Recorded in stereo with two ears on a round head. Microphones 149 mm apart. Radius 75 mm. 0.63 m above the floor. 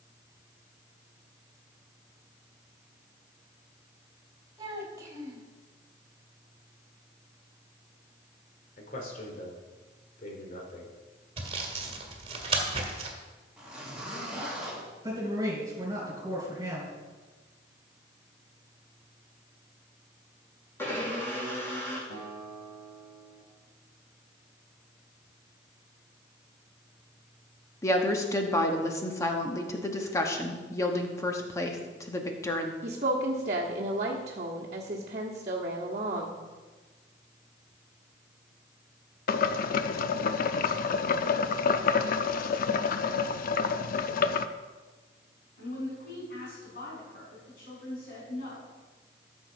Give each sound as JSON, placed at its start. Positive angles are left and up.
{"t": 4.6, "sound": "a child speaking", "side_deg": -20, "distance_m": 2.5}
{"t": 8.8, "sound": "a man speaking", "side_deg": 50, "distance_m": 2.5}
{"t": 11.4, "sound": "sawing", "side_deg": -35, "distance_m": 1.6}
{"t": 13.6, "sound": "a zipper", "side_deg": -5, "distance_m": 3.5}
{"t": 15.0, "sound": "a woman speaking", "side_deg": -25, "distance_m": 3.5}
{"t": 20.8, "sound": "a blender", "side_deg": 15, "distance_m": 3.5}
{"t": 22.1, "sound": "a guitar", "side_deg": 60, "distance_m": 4.0}
{"t": 27.8, "sound": "a woman speaking", "side_deg": 20, "distance_m": 1.1}
{"t": 32.8, "sound": "a woman speaking", "side_deg": -40, "distance_m": 1.4}
{"t": 39.3, "sound": "boiling", "side_deg": 55, "distance_m": 0.6}
{"t": 45.6, "sound": "a woman speaking", "side_deg": 55, "distance_m": 6.0}